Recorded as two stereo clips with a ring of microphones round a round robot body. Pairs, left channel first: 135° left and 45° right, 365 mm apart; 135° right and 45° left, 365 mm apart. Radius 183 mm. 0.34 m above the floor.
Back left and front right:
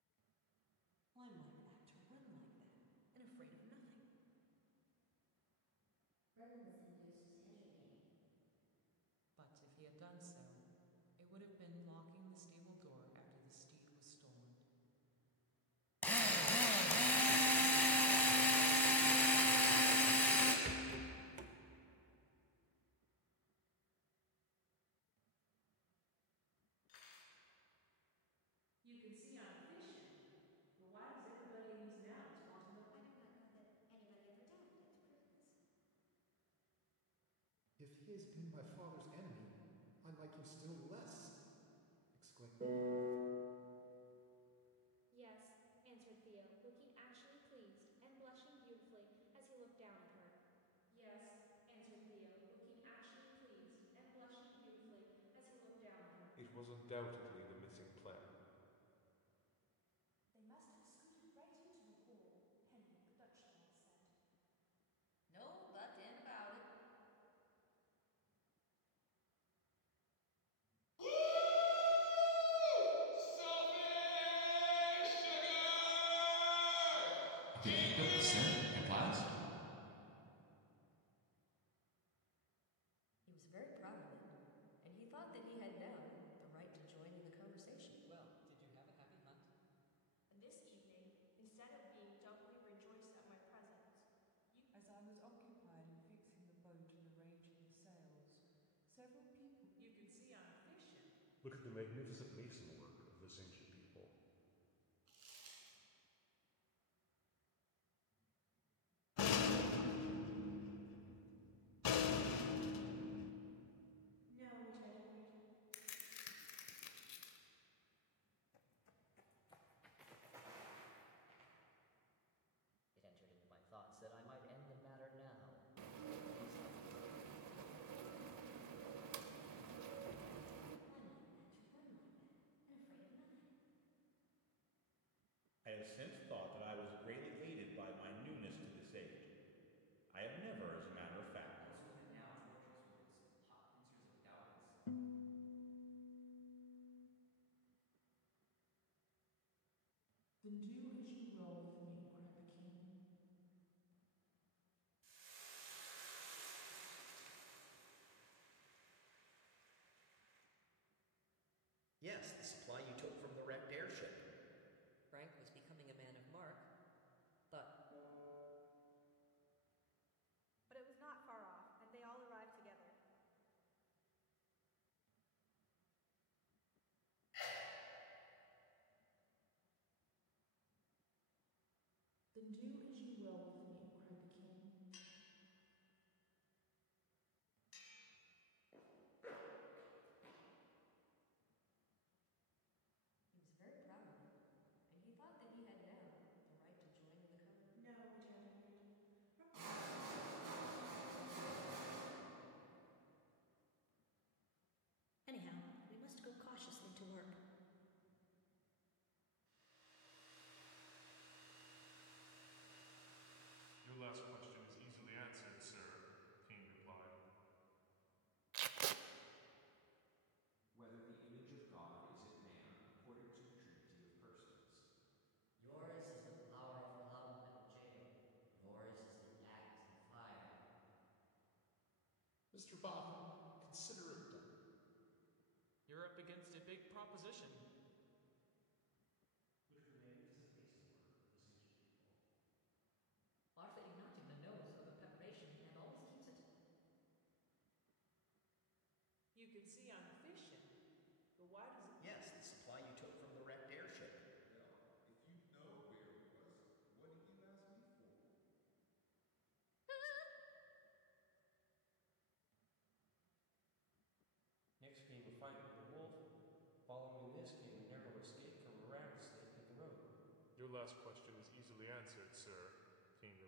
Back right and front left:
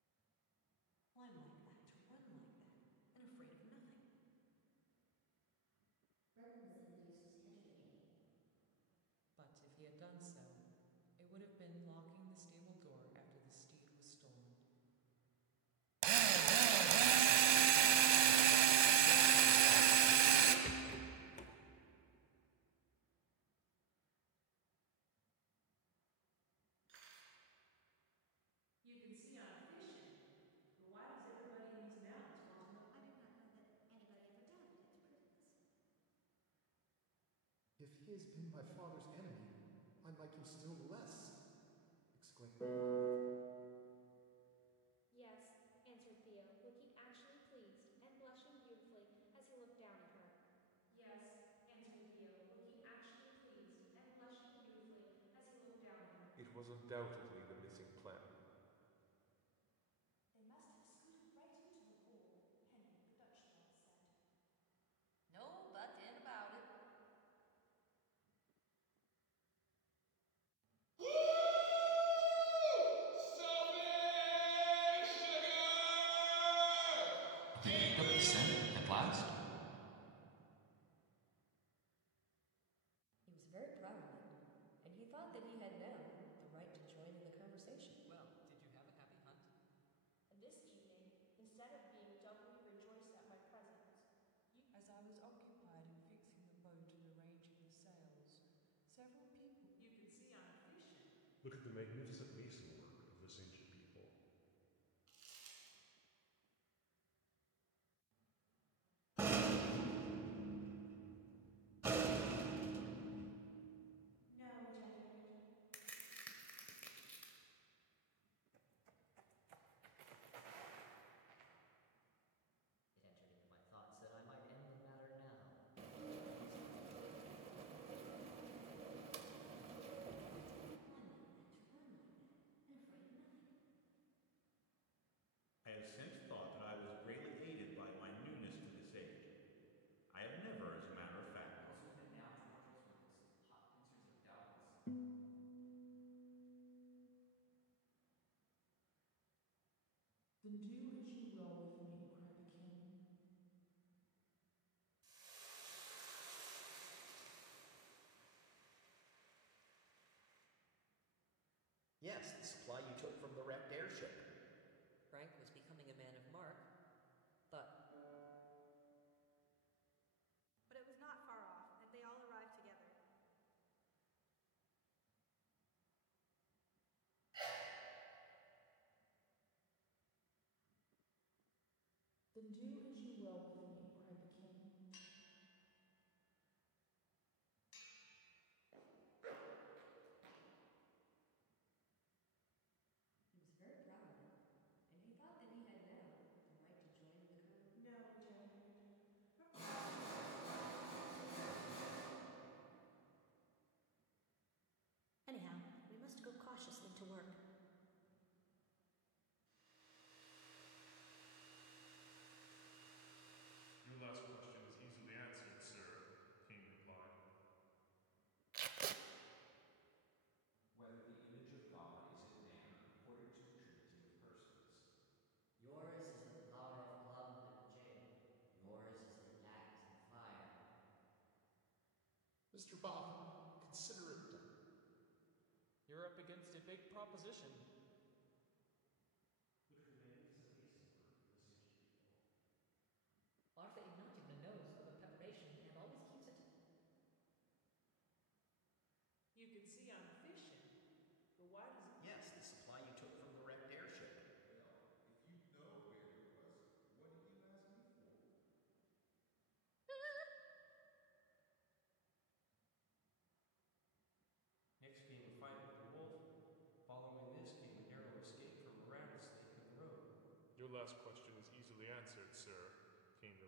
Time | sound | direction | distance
1.1 | a woman speaking | 120° right | 3 m
6.3 | a woman speaking | straight ahead | 5.5 m
9.4 | a woman speaking | 10° right | 1.4 m
16.0 | a drill | 50° left | 1.1 m
20.6 | a rattle | 90° right | 0.6 m
26.9 | cutlery clinking | 105° left | 2.5 m
28.8 | a woman speaking | 20° left | 5 m
32.9 | a woman speaking | 100° left | 3 m
37.8 | a man speaking | 10° right | 1.1 m
42.6 | a piano | 60° right | 1.5 m
45.1 | a woman speaking | 85° right | 1.1 m
50.9 | a woman speaking | 115° right | 6 m
56.4 | a man speaking | 105° left | 1.2 m
60.3 | a woman speaking | 125° right | 2 m
65.3 | a woman speaking | 70° left | 1.7 m
71.0 | a shout | 105° left | 3 m
77.5 | a man speaking | 20° left | 2 m
83.3 | a woman speaking | 115° left | 1.7 m
88.1 | a man speaking | 25° left | 1.6 m
90.3 | a woman speaking | 150° left | 2.0 m
94.7 | a woman speaking | 40° left | 1.9 m
99.8 | a woman speaking | 100° right | 1.6 m
101.4 | a man speaking | 150° right | 1.0 m
105.1 | crumpling | 5° left | 3.5 m
109.2 | a rattle | 130° left | 0.8 m
114.3 | a woman speaking | 105° right | 5.5 m
115.7 | a crack | 140° left | 1.2 m
118.5 | footsteps | 105° left | 1.2 m
123.0 | a man speaking | 135° right | 1.4 m
125.8 | dishes clattering | 25° right | 0.8 m
130.9 | a woman speaking | 120° left | 2 m
135.7 | a man speaking | 105° right | 1.2 m
141.6 | a man speaking | 80° right | 6 m
144.9 | a guitar | 165° left | 0.8 m
150.4 | a woman speaking | straight behind | 4 m
155.0 | frying | 25° right | 1.7 m
162.0 | a man speaking | 20° right | 1.3 m
165.1 | a man speaking | 5° right | 0.9 m
167.9 | a piano | 30° left | 3.5 m
170.7 | a woman speaking | 40° left | 1.0 m
177.3 | a sneeze | 120° left | 1.8 m
182.3 | a woman speaking | 65° right | 1.4 m
184.9 | a bell | 175° right | 2 m
188.7 | a zipper | 50° left | 3 m
193.3 | a woman speaking | 155° left | 2.5 m
197.7 | a woman speaking | 80° right | 5 m
199.5 | sawing | 60° right | 4 m
205.3 | a woman speaking | 115° left | 1.2 m
209.5 | a hair dryer | 20° right | 6 m
213.8 | a man speaking | 70° right | 2.0 m
218.5 | tape being pulled | 15° right | 0.5 m
220.7 | a man speaking | 130° right | 2.5 m
225.6 | a man speaking | 35° right | 5 m
232.5 | a man speaking | 95° left | 1.4 m
235.9 | a woman speaking | 30° right | 1.0 m
239.7 | a man speaking | 70° right | 3.5 m
243.6 | a man speaking | 105° left | 1.4 m
249.3 | a woman speaking | 90° right | 1.5 m
252.0 | a man speaking | 170° right | 1.7 m
254.4 | a man speaking | 160° left | 4.5 m
259.9 | singing | 135° left | 0.7 m
264.8 | a man speaking | 120° right | 2 m
270.6 | a man speaking | 10° left | 0.8 m